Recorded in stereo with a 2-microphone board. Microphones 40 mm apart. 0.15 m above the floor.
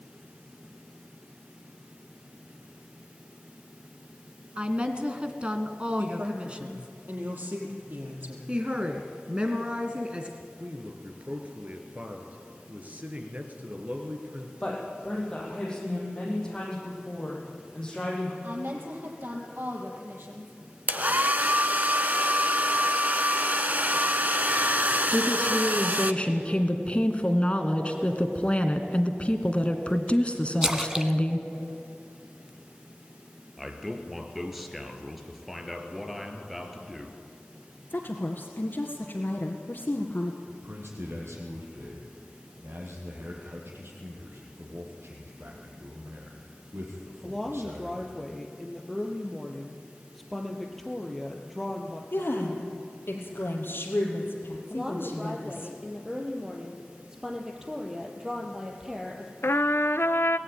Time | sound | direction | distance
4.6 | a woman speaking | 25° right (ahead or behind) | 1.8 m
6.0 | a woman speaking | 50° right (ahead or behind) | 5.5 m
8.5 | a woman speaking | 25° right (ahead or behind) | 1.8 m
10.4 | a man speaking | 35° right (ahead or behind) | 3 m
14.6 | a woman speaking | 20° left (ahead or behind) | 7.5 m
18.4 | a woman speaking | 60° right (ahead or behind) | 5.5 m
20.9 | a hair dryer | 40° right (ahead or behind) | 0.9 m
25.1 | a woman speaking | 30° left (ahead or behind) | 1.9 m
30.6 | a splash | 15° right (ahead or behind) | 1.4 m
33.6 | a man speaking | centre (ahead or behind) | 3 m
37.9 | a woman speaking | 60° left (ahead or behind) | 2.5 m
40.5 | a man speaking | 70° right (ahead or behind) | 5.5 m
47.2 | a woman speaking | 5° left (ahead or behind) | 3 m
52.1 | a woman speaking | 60° left (ahead or behind) | 5 m
54.7 | a woman speaking | 15° right (ahead or behind) | 3.5 m
59.4 | a trumpet | 70° left (ahead or behind) | 0.6 m